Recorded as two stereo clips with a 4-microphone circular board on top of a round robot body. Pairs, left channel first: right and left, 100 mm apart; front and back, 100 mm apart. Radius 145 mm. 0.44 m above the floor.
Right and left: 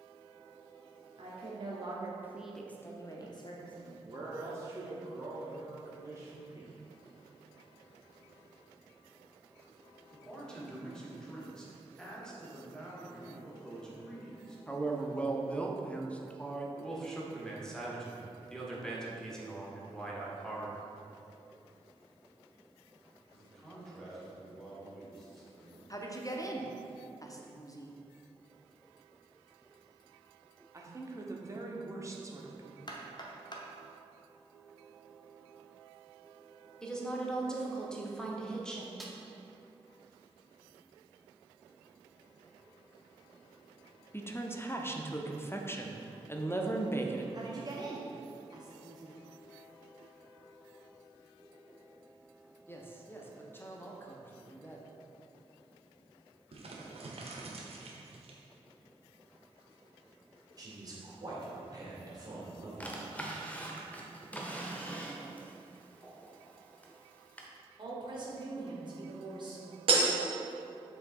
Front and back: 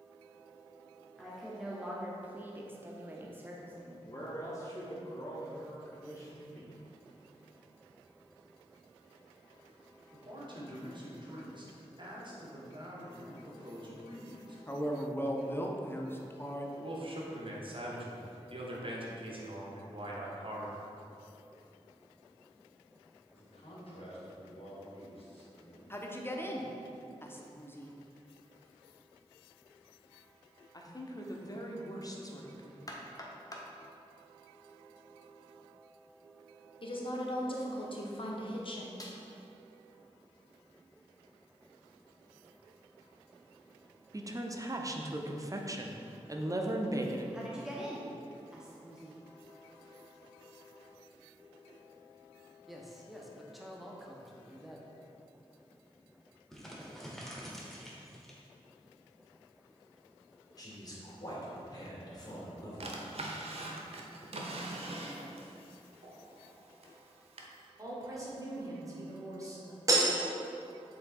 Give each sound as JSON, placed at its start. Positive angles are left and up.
{"t": 1.2, "sound": "a woman speaking", "azimuth_deg": 90, "distance_m": 1.4}
{"t": 4.0, "sound": "a man speaking", "azimuth_deg": 40, "distance_m": 1.3}
{"t": 10.1, "sound": "a man speaking", "azimuth_deg": -170, "distance_m": 1.9}
{"t": 14.7, "sound": "a man speaking", "azimuth_deg": -30, "distance_m": 0.9}
{"t": 16.8, "sound": "a man speaking", "azimuth_deg": -175, "distance_m": 1.5}
{"t": 23.3, "sound": "a man speaking", "azimuth_deg": 0, "distance_m": 2.5}
{"t": 25.9, "sound": "a woman speaking", "azimuth_deg": -55, "distance_m": 1.0}
{"t": 30.7, "sound": "a woman speaking", "azimuth_deg": 40, "distance_m": 1.2}
{"t": 32.9, "sound": "knocking", "azimuth_deg": -50, "distance_m": 1.1}
{"t": 36.8, "sound": "a woman speaking", "azimuth_deg": -5, "distance_m": 1.3}
{"t": 39.0, "sound": "a snare drum", "azimuth_deg": 0, "distance_m": 1.3}
{"t": 44.1, "sound": "a woman speaking", "azimuth_deg": -145, "distance_m": 0.9}
{"t": 47.3, "sound": "a woman speaking", "azimuth_deg": 100, "distance_m": 1.0}
{"t": 52.7, "sound": "a man speaking", "azimuth_deg": -90, "distance_m": 1.1}
{"t": 56.5, "sound": "crumpling", "azimuth_deg": 85, "distance_m": 1.3}
{"t": 60.6, "sound": "a man speaking", "azimuth_deg": 45, "distance_m": 2.5}
{"t": 62.8, "sound": "a drawer", "azimuth_deg": -165, "distance_m": 0.8}
{"t": 67.8, "sound": "a woman speaking", "azimuth_deg": 125, "distance_m": 2.0}
{"t": 69.9, "sound": "breaking glass", "azimuth_deg": 120, "distance_m": 1.2}